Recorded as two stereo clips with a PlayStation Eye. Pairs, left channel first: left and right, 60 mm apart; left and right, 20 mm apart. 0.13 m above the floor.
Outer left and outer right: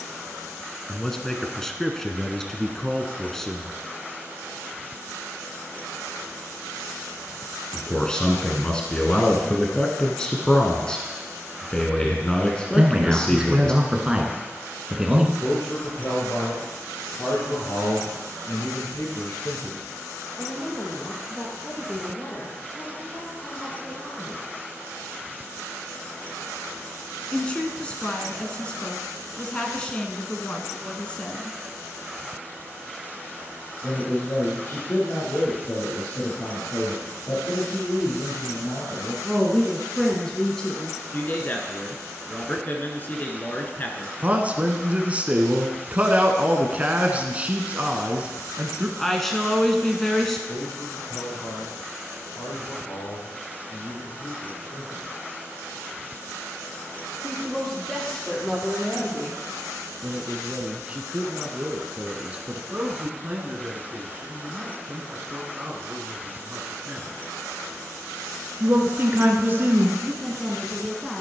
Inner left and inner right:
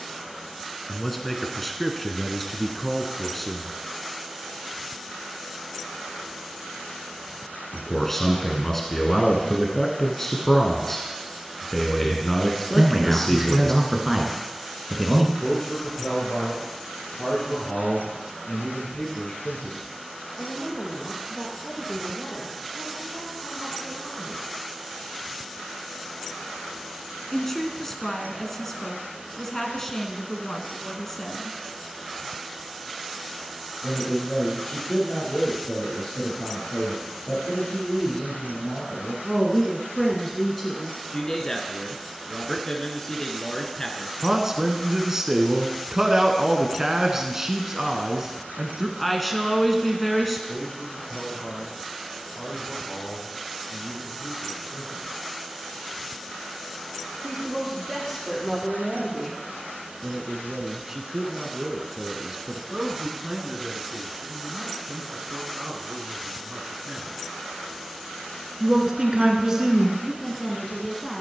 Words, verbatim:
And let's make a prescription that is to be called for soon. Of course, something must be allowed for the effect of surprise. Bailey had not expected to see what was off for fire. But the only boats were propelled by it, cars were hauled, and even papers printed. And remember now about editing the letter. In truth, the squire, as he spoke, was half ashamed of the warmth of what he said. When it was late, she could not wait till it was set upon the table, but put a few leaves into her mouth and looked. Oh, we were friends, we two. A few days afterward, Robert Goodwin received a large package. Hans went into the stable, cut out all the calves and sheep's eyes, and threw. I shall always be very. Boats were propelled by it, cars were hauled, and even papers printed. He's the most desperate lover in Abbey. When it was ready, she could not wait till it was put. Those who claim the dedication do not think that poor Albert was of much offense. You won't think I'm presuming. You can send her to the asylum.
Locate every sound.
0.9 s a man speaking: 5° left (ahead or behind), 1.1 m
7.7 s a man speaking: 15° left (ahead or behind), 1.2 m
12.7 s a man speaking: 15° right (ahead or behind), 1.6 m
15.4 s a man speaking: 55° left (ahead or behind), 3.5 m
20.4 s a woman speaking: 25° left (ahead or behind), 4 m
27.3 s a woman speaking: 20° left (ahead or behind), 1.2 m
33.8 s a man speaking: 45° left (ahead or behind), 4 m
39.2 s a woman speaking: 10° left (ahead or behind), 1.4 m
41.1 s a man speaking: 35° left (ahead or behind), 1.6 m
44.2 s a man speaking: 25° right (ahead or behind), 1.1 m
49.0 s a woman speaking: 5° left (ahead or behind), 1.1 m
50.5 s a man speaking: 60° left (ahead or behind), 4 m
57.2 s a woman speaking: 10° left (ahead or behind), 4.5 m
60.0 s a man speaking: 25° right (ahead or behind), 1.1 m
62.7 s a man speaking: 20° right (ahead or behind), 1.8 m
68.6 s a woman speaking: 35° right (ahead or behind), 1.5 m
70.0 s a woman speaking: 5° left (ahead or behind), 1.4 m